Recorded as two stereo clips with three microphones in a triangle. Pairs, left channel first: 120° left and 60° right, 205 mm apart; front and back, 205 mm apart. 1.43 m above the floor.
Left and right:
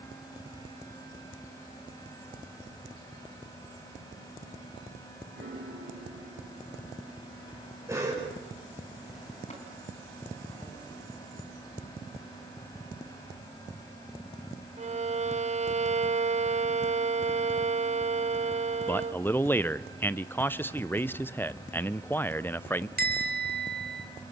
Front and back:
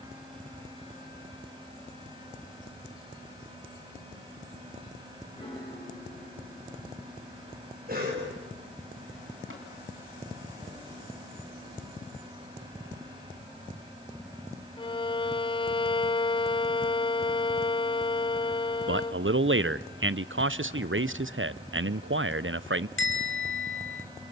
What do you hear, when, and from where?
5.4 s a piano: 65° right, 6 m
7.9 s a cough: 135° right, 7.5 m
9.5 s tapping: 175° left, 4.5 m
14.8 s a violin: 45° right, 0.5 m
18.9 s a man speaking: 160° right, 0.5 m
23.0 s a bell: 20° right, 3 m